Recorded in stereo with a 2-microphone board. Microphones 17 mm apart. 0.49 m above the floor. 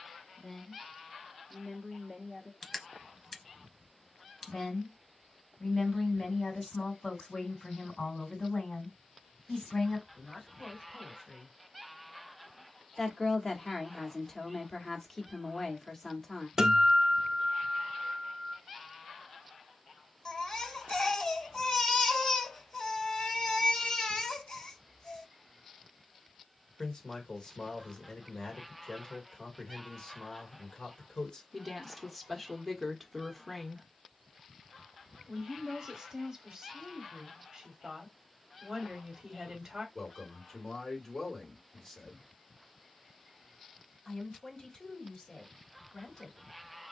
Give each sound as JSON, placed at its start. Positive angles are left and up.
{"t": 0.4, "sound": "a woman speaking", "side_deg": 5, "distance_m": 1.4}
{"t": 2.6, "sound": "crushing", "side_deg": 5, "distance_m": 1.0}
{"t": 4.5, "sound": "a woman speaking", "side_deg": 55, "distance_m": 2.0}
{"t": 10.2, "sound": "a woman speaking", "side_deg": 50, "distance_m": 2.0}
{"t": 13.0, "sound": "a woman speaking", "side_deg": 25, "distance_m": 1.3}
{"t": 16.6, "sound": "a guitar", "side_deg": -45, "distance_m": 0.7}
{"t": 20.2, "sound": "a baby crying", "side_deg": 50, "distance_m": 1.3}
{"t": 26.8, "sound": "a man speaking", "side_deg": 55, "distance_m": 1.4}
{"t": 31.5, "sound": "a woman speaking", "side_deg": 5, "distance_m": 0.9}
{"t": 35.3, "sound": "a woman speaking", "side_deg": -35, "distance_m": 1.1}
{"t": 40.0, "sound": "a man speaking", "side_deg": 45, "distance_m": 1.9}
{"t": 44.0, "sound": "a woman speaking", "side_deg": 55, "distance_m": 1.6}